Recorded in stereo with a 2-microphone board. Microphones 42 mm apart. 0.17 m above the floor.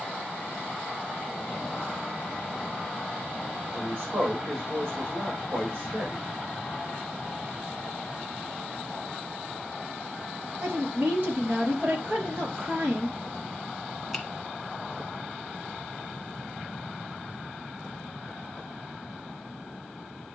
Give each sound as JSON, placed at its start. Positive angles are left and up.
{"t": 3.7, "sound": "a man speaking", "side_deg": -50, "distance_m": 5.5}
{"t": 10.6, "sound": "a woman speaking", "side_deg": -40, "distance_m": 3.5}
{"t": 14.1, "sound": "a finger snap", "side_deg": 0, "distance_m": 1.4}